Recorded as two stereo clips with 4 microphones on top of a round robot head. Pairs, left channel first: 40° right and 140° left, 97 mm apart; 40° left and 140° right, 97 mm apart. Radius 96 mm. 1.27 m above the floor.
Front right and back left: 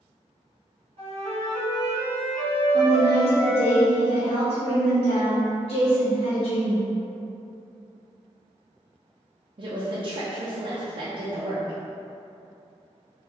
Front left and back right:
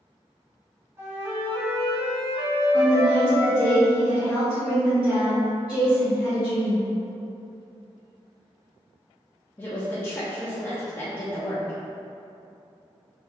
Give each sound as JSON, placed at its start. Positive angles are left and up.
{"t": 1.0, "sound": "a flute", "azimuth_deg": 160, "distance_m": 1.8}
{"t": 2.7, "sound": "a woman speaking", "azimuth_deg": -50, "distance_m": 1.1}
{"t": 9.6, "sound": "a woman speaking", "azimuth_deg": 110, "distance_m": 0.7}